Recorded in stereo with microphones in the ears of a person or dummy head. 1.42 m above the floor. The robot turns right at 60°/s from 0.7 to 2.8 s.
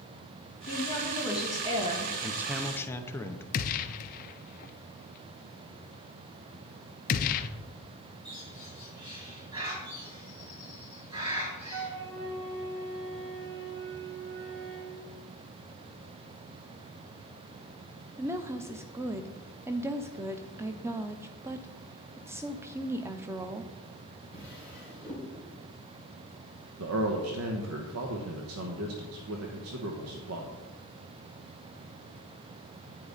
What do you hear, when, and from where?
0.7 s a woman speaking: 145° left, 1.7 m; by 2.1 s 130° right, 1.7 m
2.2 s a man speaking: 30° right, 0.7 m; by 3.4 s 5° left, 0.7 m
3.5 s a gunshot: 45° left (ahead or behind), 0.7 m
8.2 s a bird: 30° right (ahead or behind), 4 m
11.7 s a flute: 55° right (ahead or behind), 5.5 m
18.2 s a woman speaking: 15° right (ahead or behind), 0.7 m
24.3 s a drawer: 25° right (ahead or behind), 4 m
26.8 s a man speaking: 80° right, 1.2 m